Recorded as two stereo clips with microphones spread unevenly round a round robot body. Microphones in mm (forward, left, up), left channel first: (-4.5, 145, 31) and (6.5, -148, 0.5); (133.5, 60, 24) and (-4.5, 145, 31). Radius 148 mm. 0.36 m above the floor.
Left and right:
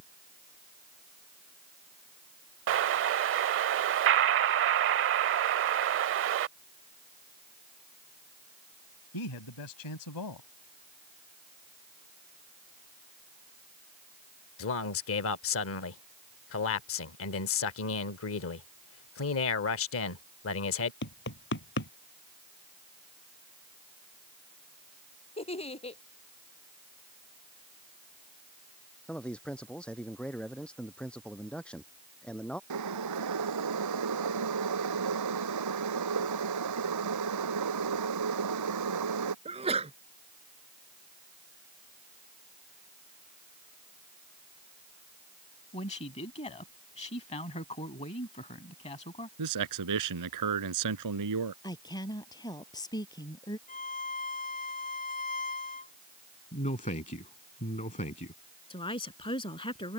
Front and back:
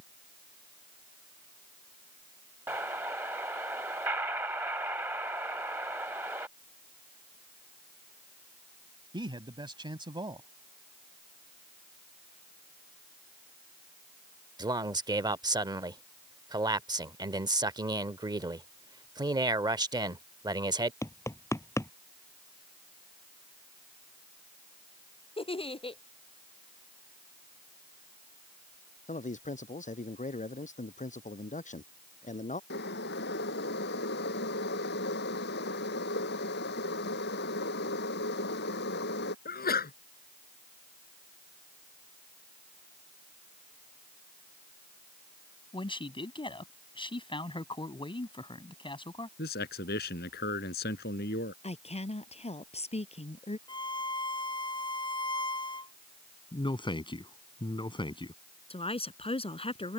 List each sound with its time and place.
2.7 s an explosion: 130° right
9.1 s a man speaking: 90° left
14.6 s a man speaking: 95° left
21.0 s knocking: 40° left
25.4 s a giggle: 20° left
29.1 s a man speaking: 5° left
32.7 s boiling: 60° right
39.5 s a sneeze: 20° right
45.7 s a man speaking: 25° left
49.4 s a man speaking: 70° right
51.6 s a woman speaking: 15° left
53.7 s a violin: 30° left
56.5 s a man speaking: 25° left
58.7 s a woman speaking: 20° left